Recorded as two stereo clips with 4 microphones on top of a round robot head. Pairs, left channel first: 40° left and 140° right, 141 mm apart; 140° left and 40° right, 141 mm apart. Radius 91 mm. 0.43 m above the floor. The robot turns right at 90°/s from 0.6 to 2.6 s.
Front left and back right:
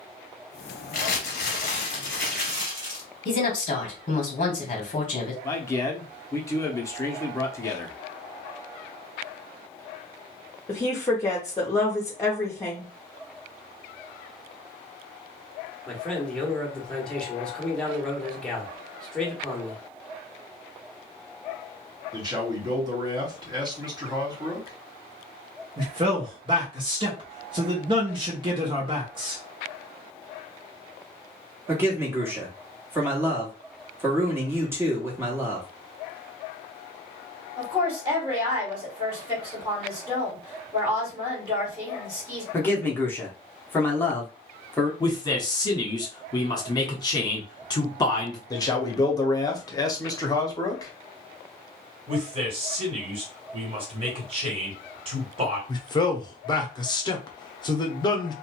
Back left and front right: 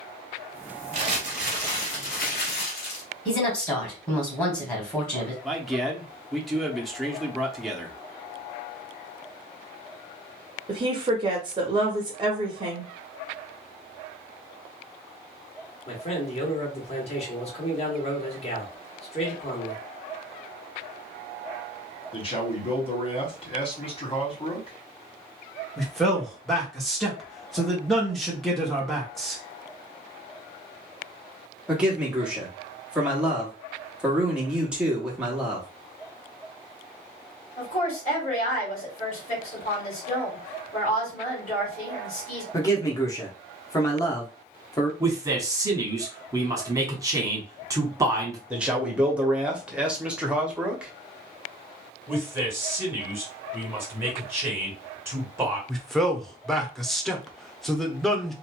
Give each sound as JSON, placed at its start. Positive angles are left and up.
{"t": 0.9, "sound": "crumpling", "azimuth_deg": 5, "distance_m": 1.7}
{"t": 3.2, "sound": "a woman speaking", "azimuth_deg": 80, "distance_m": 1.2}
{"t": 5.4, "sound": "a man speaking", "azimuth_deg": 50, "distance_m": 0.7}
{"t": 10.7, "sound": "a woman speaking", "azimuth_deg": -15, "distance_m": 1.0}
{"t": 15.9, "sound": "a man speaking", "azimuth_deg": 120, "distance_m": 1.3}
{"t": 22.1, "sound": "a man speaking", "azimuth_deg": 170, "distance_m": 1.8}
{"t": 25.8, "sound": "a man speaking", "azimuth_deg": -130, "distance_m": 1.0}
{"t": 31.7, "sound": "a man speaking", "azimuth_deg": -105, "distance_m": 1.4}
{"t": 37.6, "sound": "a woman speaking", "azimuth_deg": 155, "distance_m": 1.8}
{"t": 42.5, "sound": "a man speaking", "azimuth_deg": 100, "distance_m": 0.8}
{"t": 45.0, "sound": "a man speaking", "azimuth_deg": 5, "distance_m": 1.2}
{"t": 48.5, "sound": "a man speaking", "azimuth_deg": 35, "distance_m": 1.0}
{"t": 52.1, "sound": "a man speaking", "azimuth_deg": -105, "distance_m": 1.6}
{"t": 55.7, "sound": "a man speaking", "azimuth_deg": 55, "distance_m": 0.8}